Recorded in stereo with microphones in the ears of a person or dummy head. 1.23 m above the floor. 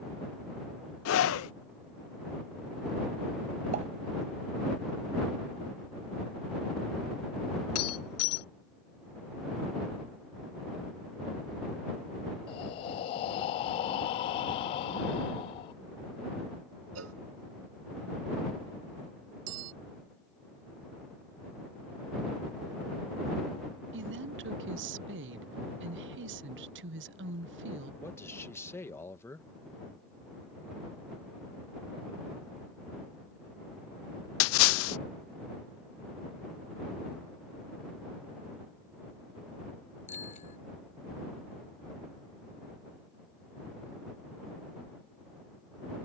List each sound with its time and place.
1.1 s a scream: 75° left (ahead or behind)
3.7 s a pop: 40° right (ahead or behind)
7.7 s breaking glass: 85° left
12.5 s breathing: 30° left (ahead or behind)
16.9 s a cowbell: 85° right
19.5 s a bell: 80° right
23.9 s a woman speaking: 60° right (ahead or behind)
28.0 s a man speaking: 15° left (ahead or behind)
34.4 s a splash: 80° left
40.1 s a bicycle bell: 40° left (ahead or behind)